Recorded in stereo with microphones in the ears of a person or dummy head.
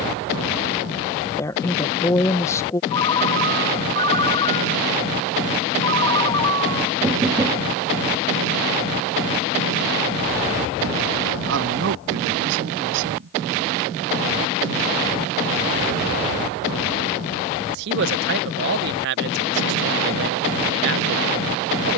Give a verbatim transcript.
There is a boy in the school. Oh no, listen, listen. He was a type of all the inhabitants of this extraordinary land made after him.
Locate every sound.
1.4 s a woman speaking: 15° left (ahead or behind)
2.9 s a ringtone: 25° left (ahead or behind)
7.0 s knocking: 20° right (ahead or behind)
11.4 s a man speaking: 70° right (ahead or behind)
17.7 s a man speaking: 60° right (ahead or behind)